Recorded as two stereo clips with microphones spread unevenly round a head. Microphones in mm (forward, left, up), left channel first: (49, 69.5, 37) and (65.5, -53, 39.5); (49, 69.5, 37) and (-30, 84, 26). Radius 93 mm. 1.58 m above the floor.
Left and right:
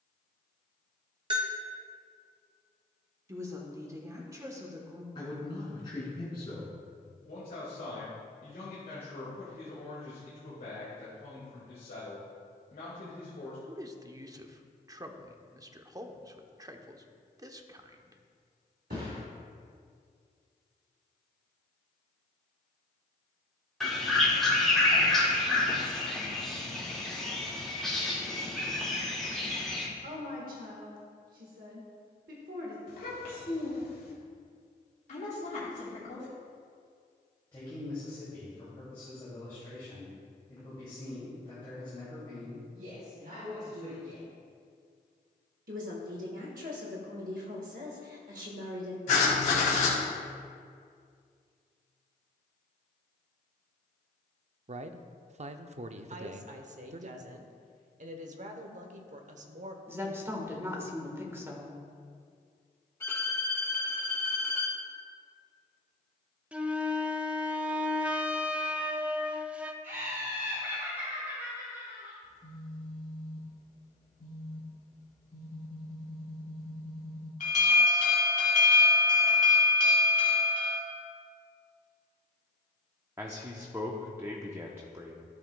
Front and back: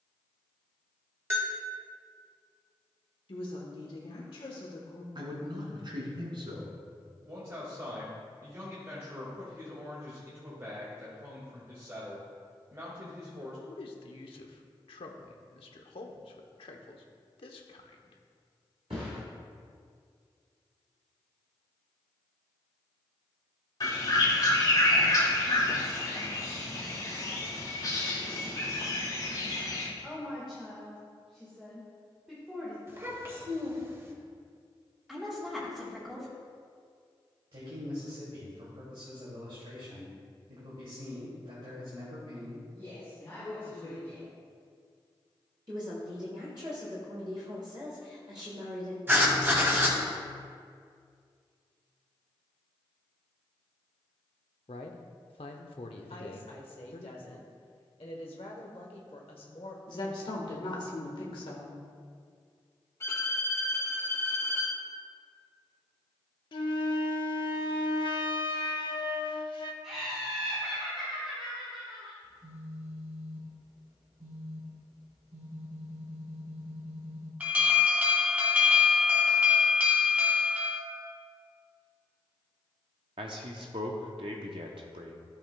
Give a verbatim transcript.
She was a leading actress of the I would not have Concordia. treated him so. Once outside, the young adventurer put his oranges into a bag that hung from his saddle, mounted his horse. What is the use of troubling Mister Holmes with trifles of this kind? Oh, my child, she said, before it is Achoo! I must not have tickled. Taking Mississippi for purposes of illustration, it will be seen that there has never been Yes, and I'm going to do it again. She was a leading actress of the Comédie Française, and she married an Right? five and forty if a day. Ice, I say, thirty doesn't, and it is rather lucky for us more Zed Stump did not seem to think so. As he spoke, day began to break.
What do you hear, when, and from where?
1.3 s a bell: 110° right, 0.9 m
3.3 s a woman speaking: 20° right, 1.1 m
5.2 s a man speaking: 155° left, 2.5 m
7.2 s a man speaking: 120° left, 2 m
13.7 s a man speaking: 20° right, 0.8 m
18.9 s a thud: 125° right, 3 m
23.8 s a bird: 10° left, 1.9 m
30.0 s a woman speaking: 105° right, 1.3 m
32.9 s a child speaking: 110° left, 2.5 m
35.1 s a woman speaking: 85° left, 3 m
37.5 s a man speaking: 170° left, 2.5 m
42.7 s a man speaking: 85° right, 3 m
45.7 s a woman speaking: 120° right, 1.3 m
49.1 s writing: 110° left, 2.5 m
54.7 s a man speaking: 50° right, 0.6 m
56.1 s a woman speaking: 60° right, 0.9 m
59.9 s a woman speaking: 15° right, 1.4 m
63.0 s a violin: 30° left, 1.9 m
66.5 s a flute: 5° right, 0.6 m
69.8 s laughter: 130° right, 0.8 m
72.2 s a phone buzzing: 150° left, 2.5 m
77.4 s an alarm: 100° left, 1.5 m
83.2 s a man speaking: 155° right, 0.6 m